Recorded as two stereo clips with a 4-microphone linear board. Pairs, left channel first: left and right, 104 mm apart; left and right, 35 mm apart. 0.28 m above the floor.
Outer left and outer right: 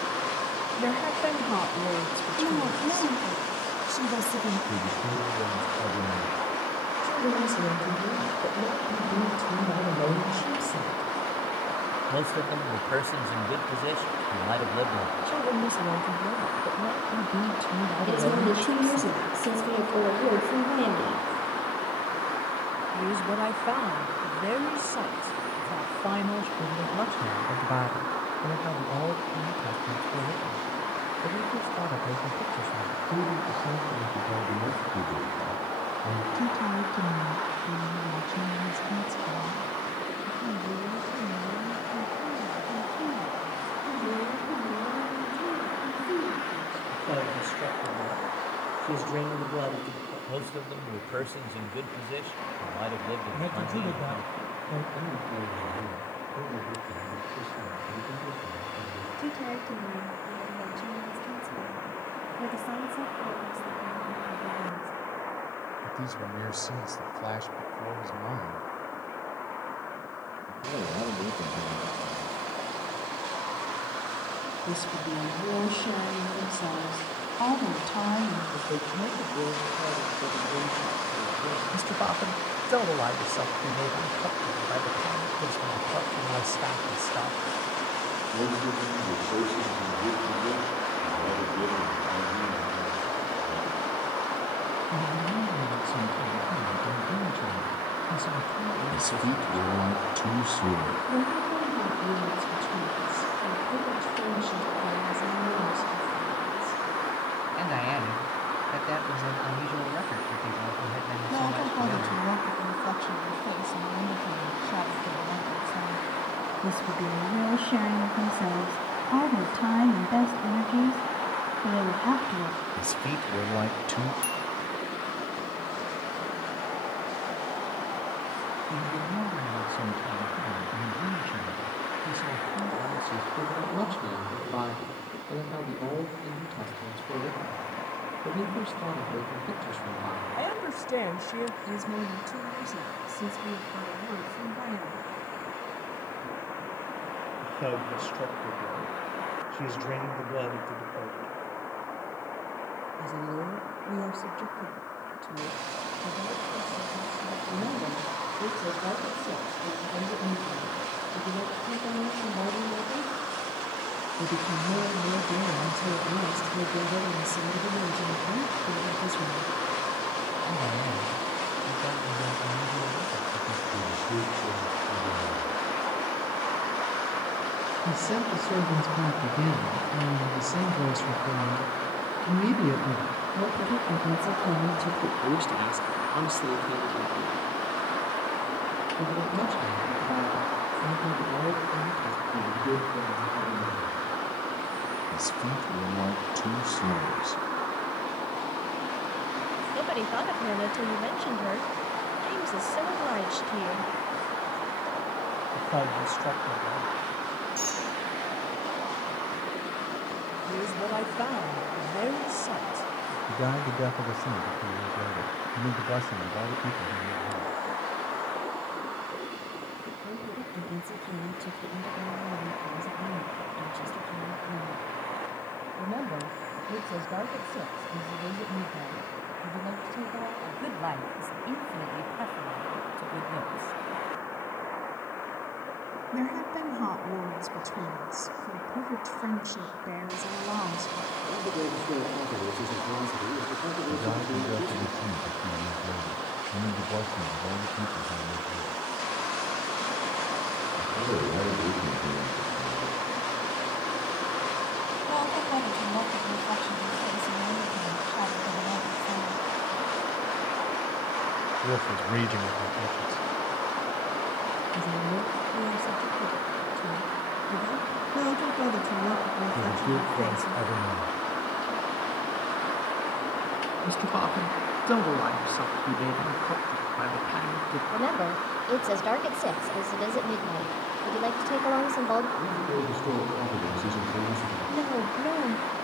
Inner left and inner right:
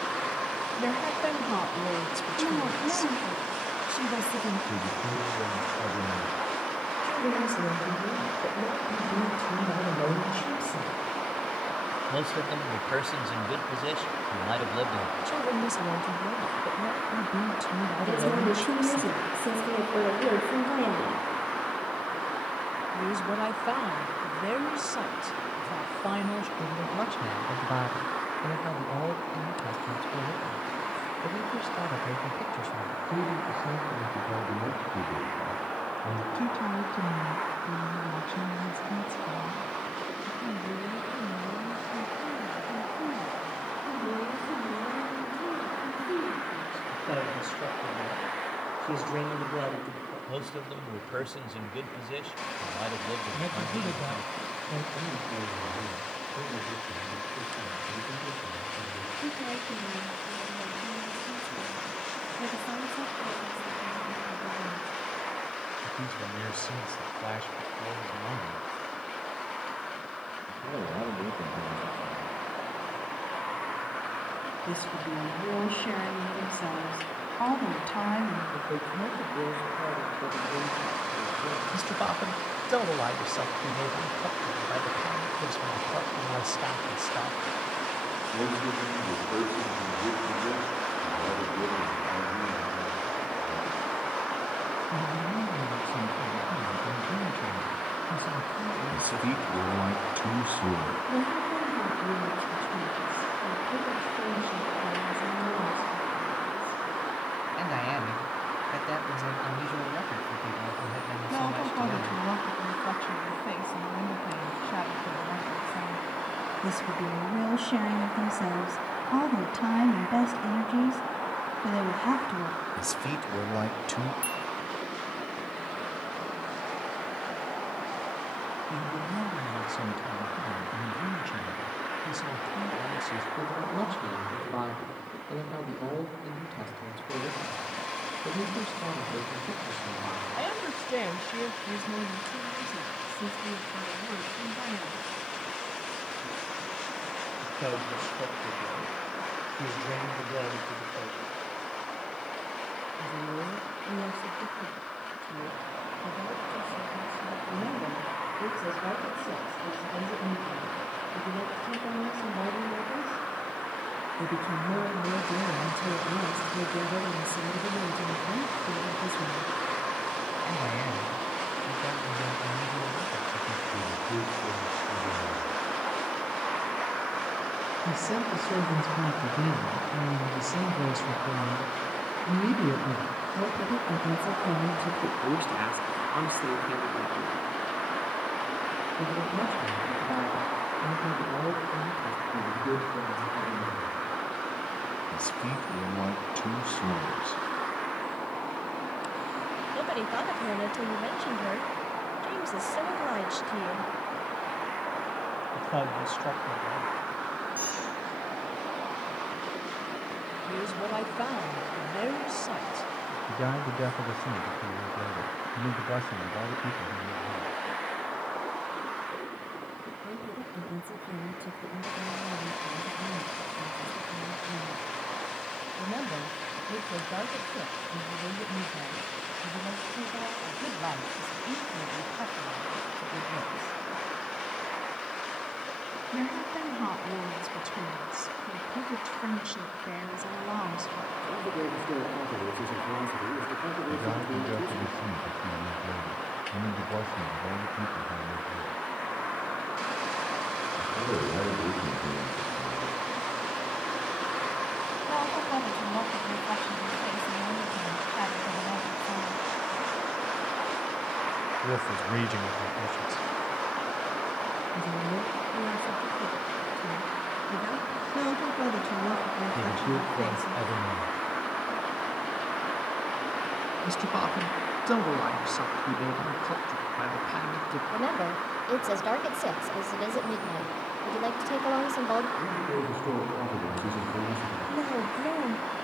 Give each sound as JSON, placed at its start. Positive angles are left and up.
{"t": 0.8, "sound": "a woman speaking", "side_deg": 15, "distance_m": 1.2}
{"t": 2.4, "sound": "a woman speaking", "side_deg": -35, "distance_m": 1.9}
{"t": 4.7, "sound": "a man speaking", "side_deg": 20, "distance_m": 1.6}
{"t": 7.0, "sound": "a woman speaking", "side_deg": 30, "distance_m": 4.5}
{"t": 12.1, "sound": "a man speaking", "side_deg": -20, "distance_m": 1.1}
{"t": 15.2, "sound": "a woman speaking", "side_deg": -15, "distance_m": 1.2}
{"t": 18.1, "sound": "a woman speaking", "side_deg": -75, "distance_m": 8.0}
{"t": 22.9, "sound": "a woman speaking", "side_deg": -20, "distance_m": 1.1}
{"t": 26.6, "sound": "a man speaking", "side_deg": 20, "distance_m": 1.5}
{"t": 33.0, "sound": "a man speaking", "side_deg": -45, "distance_m": 5.5}
{"t": 36.3, "sound": "a woman speaking", "side_deg": 35, "distance_m": 2.0}
{"t": 40.4, "sound": "a woman speaking", "side_deg": -60, "distance_m": 5.0}
{"t": 43.9, "sound": "a woman speaking", "side_deg": 20, "distance_m": 7.0}
{"t": 46.9, "sound": "a man speaking", "side_deg": -25, "distance_m": 6.0}
{"t": 50.3, "sound": "a man speaking", "side_deg": -20, "distance_m": 1.7}
{"t": 53.3, "sound": "a man speaking", "side_deg": 30, "distance_m": 1.6}
{"t": 54.9, "sound": "a man speaking", "side_deg": -65, "distance_m": 8.5}
{"t": 59.2, "sound": "a woman speaking", "side_deg": 5, "distance_m": 1.7}
{"t": 65.8, "sound": "a man speaking", "side_deg": 35, "distance_m": 1.3}
{"t": 70.5, "sound": "a man speaking", "side_deg": -65, "distance_m": 5.0}
{"t": 74.7, "sound": "a woman speaking", "side_deg": 45, "distance_m": 2.5}
{"t": 78.5, "sound": "a woman speaking", "side_deg": -80, "distance_m": 7.5}
{"t": 81.7, "sound": "a man speaking", "side_deg": -25, "distance_m": 1.2}
{"t": 88.3, "sound": "a man speaking", "side_deg": -85, "distance_m": 10.0}
{"t": 94.9, "sound": "a man speaking", "side_deg": 55, "distance_m": 2.5}
{"t": 98.9, "sound": "a man speaking", "side_deg": -50, "distance_m": 2.5}
{"t": 101.1, "sound": "a woman speaking", "side_deg": -55, "distance_m": 8.0}
{"t": 107.6, "sound": "a man speaking", "side_deg": -10, "distance_m": 1.7}
{"t": 111.3, "sound": "a woman speaking", "side_deg": 45, "distance_m": 1.6}
{"t": 116.6, "sound": "a woman speaking", "side_deg": -10, "distance_m": 1.6}
{"t": 122.8, "sound": "a man speaking", "side_deg": 10, "distance_m": 0.9}
{"t": 124.2, "sound": "a bell", "side_deg": -65, "distance_m": 2.5}
{"t": 128.7, "sound": "a man speaking", "side_deg": -15, "distance_m": 2.0}
{"t": 133.4, "sound": "a man speaking", "side_deg": 5, "distance_m": 9.5}
{"t": 140.3, "sound": "a woman speaking", "side_deg": 30, "distance_m": 1.3}
{"t": 141.7, "sound": "a woman speaking", "side_deg": -35, "distance_m": 2.0}
{"t": 147.4, "sound": "a man speaking", "side_deg": 10, "distance_m": 4.5}
{"t": 153.0, "sound": "a woman speaking", "side_deg": -65, "distance_m": 4.5}
{"t": 157.5, "sound": "a woman speaking", "side_deg": -30, "distance_m": 7.5}
{"t": 164.2, "sound": "a woman speaking", "side_deg": -70, "distance_m": 4.5}
{"t": 170.4, "sound": "a man speaking", "side_deg": 45, "distance_m": 2.0}
{"t": 173.7, "sound": "a man speaking", "side_deg": 40, "distance_m": 3.0}
{"t": 177.8, "sound": "a woman speaking", "side_deg": 0, "distance_m": 5.0}
{"t": 183.3, "sound": "a woman speaking", "side_deg": -75, "distance_m": 5.5}
{"t": 185.2, "sound": "a man speaking", "side_deg": -55, "distance_m": 2.5}
{"t": 189.0, "sound": "a man speaking", "side_deg": -70, "distance_m": 6.5}
{"t": 192.3, "sound": "a man speaking", "side_deg": 10, "distance_m": 8.0}
{"t": 195.1, "sound": "a man speaking", "side_deg": 40, "distance_m": 1.3}
{"t": 199.7, "sound": "a woman speaking", "side_deg": -5, "distance_m": 1.0}
{"t": 205.6, "sound": "a man speaking", "side_deg": 30, "distance_m": 1.6}
{"t": 207.6, "sound": "a squeak", "side_deg": -65, "distance_m": 9.0}
{"t": 210.5, "sound": "a woman speaking", "side_deg": 25, "distance_m": 1.2}
{"t": 213.3, "sound": "a man speaking", "side_deg": 35, "distance_m": 1.1}
{"t": 220.0, "sound": "a woman speaking", "side_deg": -60, "distance_m": 4.5}
{"t": 225.8, "sound": "a woman speaking", "side_deg": -45, "distance_m": 1.4}
{"t": 230.4, "sound": "a man speaking", "side_deg": -20, "distance_m": 1.8}
{"t": 236.1, "sound": "a woman speaking", "side_deg": -30, "distance_m": 2.5}
{"t": 241.3, "sound": "a man speaking", "side_deg": -70, "distance_m": 6.5}
{"t": 243.9, "sound": "a man speaking", "side_deg": -40, "distance_m": 1.7}
{"t": 250.8, "sound": "a man speaking", "side_deg": -60, "distance_m": 7.5}
{"t": 255.1, "sound": "a woman speaking", "side_deg": 55, "distance_m": 2.5}
{"t": 261.6, "sound": "a man speaking", "side_deg": 10, "distance_m": 1.0}
{"t": 264.7, "sound": "a woman speaking", "side_deg": -60, "distance_m": 3.5}
{"t": 268.1, "sound": "a woman speaking", "side_deg": 25, "distance_m": 3.5}
{"t": 269.6, "sound": "a man speaking", "side_deg": -35, "distance_m": 1.1}
{"t": 273.9, "sound": "a man speaking", "side_deg": 15, "distance_m": 2.0}
{"t": 277.9, "sound": "a woman speaking", "side_deg": 5, "distance_m": 1.5}
{"t": 282.4, "sound": "a man speaking", "side_deg": -75, "distance_m": 9.5}
{"t": 284.7, "sound": "a woman speaking", "side_deg": 10, "distance_m": 1.0}